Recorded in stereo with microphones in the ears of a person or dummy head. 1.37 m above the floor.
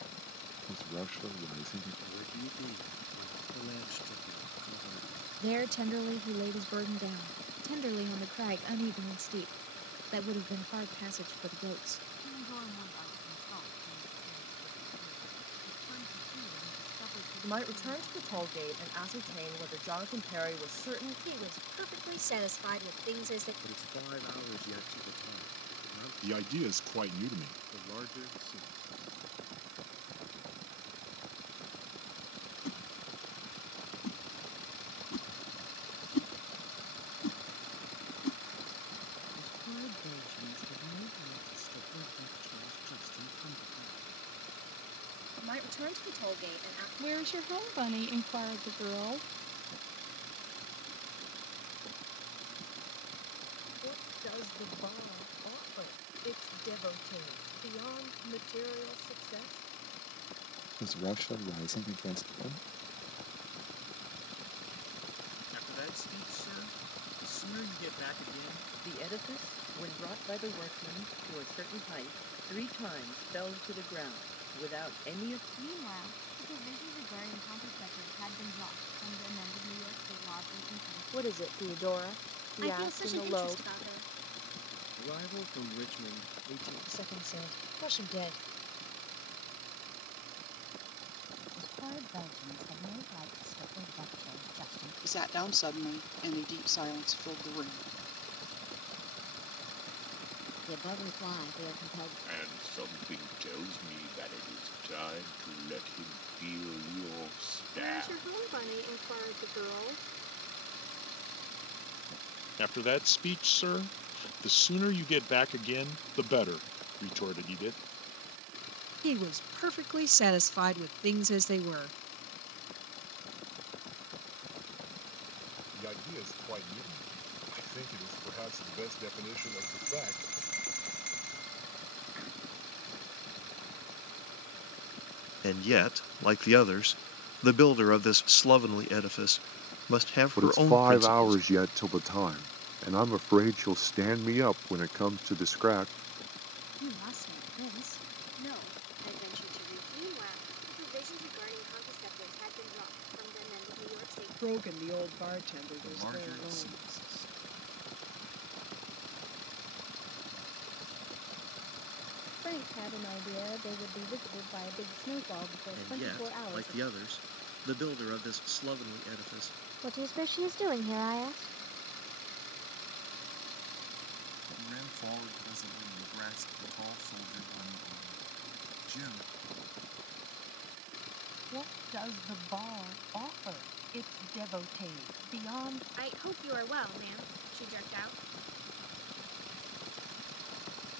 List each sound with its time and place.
0.7 s a man speaking: 10° left (ahead or behind)
2.0 s a man speaking: 85° left
3.5 s a man speaking: 55° left (ahead or behind)
5.4 s a woman speaking: 45° right (ahead or behind)
12.2 s a woman speaking: 30° left (ahead or behind)
17.4 s a woman speaking: 10° right (ahead or behind)
21.2 s a woman speaking: 55° right (ahead or behind)
23.6 s a man speaking: 90° left
26.2 s a man speaking: 80° right
27.7 s a man speaking: 15° right (ahead or behind)
32.6 s a whoosh: 85° left
39.4 s a woman speaking: 90° left
45.4 s a woman speaking: 70° right (ahead or behind)
47.0 s a woman speaking: 35° right (ahead or behind)
53.8 s a woman speaking: 70° left (ahead or behind)
60.8 s a man speaking: 20° left (ahead or behind)
65.5 s a man speaking: 80° left
68.8 s a woman speaking: 5° left (ahead or behind)
75.6 s a woman speaking: 15° left (ahead or behind)
81.1 s a woman speaking: 25° left (ahead or behind)
82.6 s a woman speaking: 70° right (ahead or behind)
85.0 s a man speaking: 65° left (ahead or behind)
86.9 s a woman speaking: 30° left (ahead or behind)
91.6 s a woman speaking: 15° right (ahead or behind)
95.0 s a woman speaking: 20° left (ahead or behind)
100.7 s a woman speaking: 25° left (ahead or behind)
102.3 s a man speaking: 10° right (ahead or behind)
107.8 s a woman speaking: 85° right
112.6 s a man speaking: 30° left (ahead or behind)
119.0 s a woman speaking: 85° right
125.8 s a man speaking: 10° right (ahead or behind)
129.4 s a bell: centre (ahead or behind)
135.4 s a man speaking: 75° left (ahead or behind)
140.4 s a man speaking: 10° right (ahead or behind)
146.8 s a woman speaking: 85° left
148.4 s a woman speaking: 60° left (ahead or behind)
149.9 s a woman speaking: 45° right (ahead or behind)
154.4 s a woman speaking: 55° right (ahead or behind)
155.8 s a man speaking: 85° right
162.4 s a woman speaking: 10° left (ahead or behind)
165.8 s a man speaking: 80° right
169.8 s a woman speaking: 15° right (ahead or behind)
174.6 s a man speaking: 65° right (ahead or behind)
181.5 s a woman speaking: 15° right (ahead or behind)
186.0 s a woman speaking: 65° right (ahead or behind)